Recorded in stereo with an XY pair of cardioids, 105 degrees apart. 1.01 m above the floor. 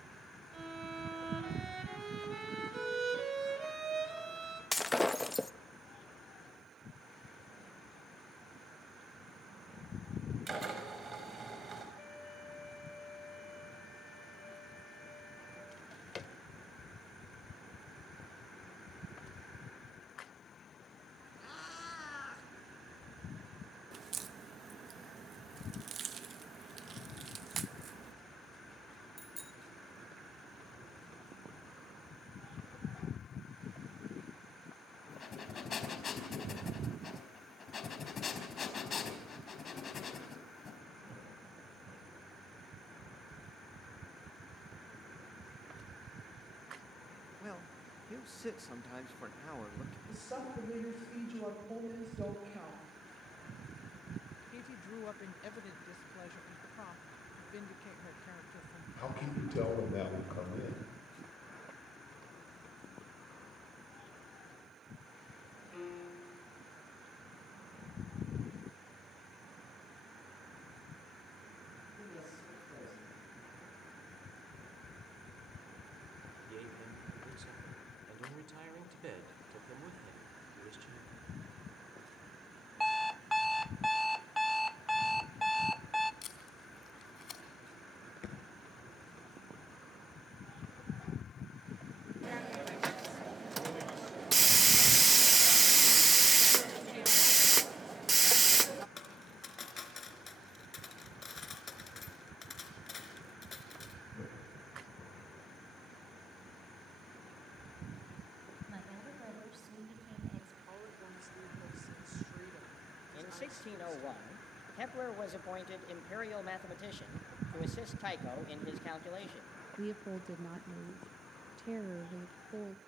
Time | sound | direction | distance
0.5 | a violin | 35° right | 5 m
4.7 | breaking glass | 10° left | 0.6 m
10.5 | a drill | 40° right | 6.5 m
12.0 | a flute | 55° left | 4 m
15.7 | a drawer | 40° left | 1.8 m
21.4 | a cat meowing | 25° left | 3.5 m
23.9 | a crack | 50° right | 0.9 m
29.2 | a bicycle bell | 5° right | 3 m
35.1 | breathing | 50° left | 4 m
41.1 | laughter | 55° right | 6.5 m
47.4 | a man speaking | straight ahead | 0.9 m
50.1 | a woman speaking | 15° right | 6 m
54.5 | a woman speaking | 65° left | 0.8 m
59.0 | a man speaking | 70° left | 3.5 m
65.7 | a piano | 20° left | 5 m
72.0 | a man speaking | 5° left | 8 m
76.4 | a man speaking | 60° right | 3 m
82.8 | an alarm clock | 5° left | 0.5 m
86.2 | tape being pulled | 50° left | 3.5 m
88.2 | a thud | 65° left | 2.5 m
92.2 | a hiss | 25° right | 0.6 m
99.0 | a dropped coin | 35° left | 3.5 m
104.1 | laughter | 25° left | 8 m
108.7 | a woman speaking | 25° right | 6.5 m
110.7 | a woman speaking | 55° right | 3 m
113.1 | a man speaking | 45° left | 1.3 m
119.8 | a woman speaking | 20° right | 0.7 m